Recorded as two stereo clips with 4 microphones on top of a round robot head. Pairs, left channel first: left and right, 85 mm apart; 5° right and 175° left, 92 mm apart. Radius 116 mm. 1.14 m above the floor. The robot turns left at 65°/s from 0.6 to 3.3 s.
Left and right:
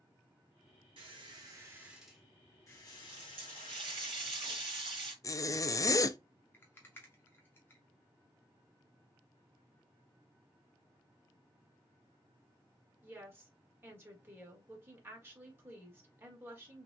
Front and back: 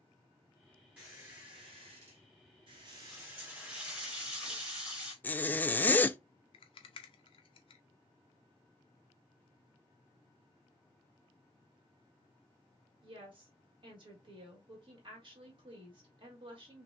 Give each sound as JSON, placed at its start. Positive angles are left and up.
{"t": 1.0, "sound": "a squeak", "azimuth_deg": -105, "distance_m": 1.2}
{"t": 3.1, "sound": "a running tap", "azimuth_deg": -100, "distance_m": 2.5}
{"t": 5.2, "sound": "a zipper", "azimuth_deg": 60, "distance_m": 0.5}
{"t": 6.5, "sound": "a rattle", "azimuth_deg": 20, "distance_m": 0.5}
{"t": 13.0, "sound": "a woman speaking", "azimuth_deg": -155, "distance_m": 1.8}